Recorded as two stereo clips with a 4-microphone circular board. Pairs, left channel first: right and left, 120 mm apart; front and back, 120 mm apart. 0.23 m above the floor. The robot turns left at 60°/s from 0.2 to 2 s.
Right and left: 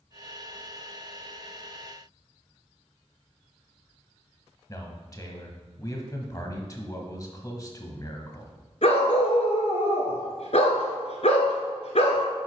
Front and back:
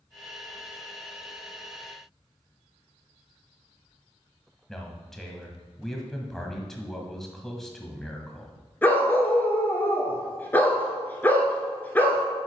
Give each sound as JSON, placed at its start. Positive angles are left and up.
{"t": 4.7, "sound": "a man speaking", "azimuth_deg": -85, "distance_m": 1.3}
{"t": 8.8, "sound": "a dog barking", "azimuth_deg": -75, "distance_m": 1.3}